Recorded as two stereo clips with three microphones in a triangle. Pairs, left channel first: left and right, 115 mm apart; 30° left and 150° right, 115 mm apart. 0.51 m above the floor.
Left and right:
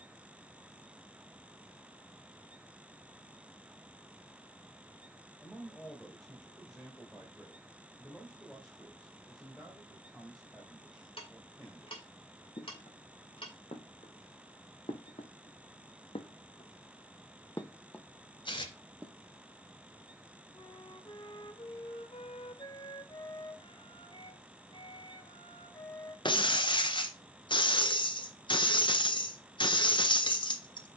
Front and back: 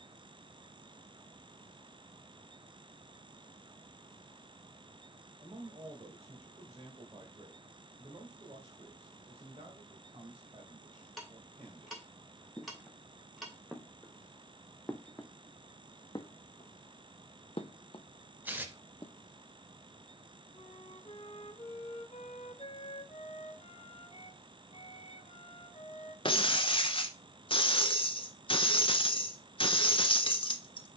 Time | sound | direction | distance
5.4 | a man speaking | 175° left | 1.7 m
11.2 | ticking | 120° left | 2.5 m
12.6 | footsteps | 120° left | 2.5 m
18.4 | tearing paper | 135° left | 1.1 m
20.5 | a flute | 55° left | 0.9 m
26.2 | breaking glass | 55° left | 0.7 m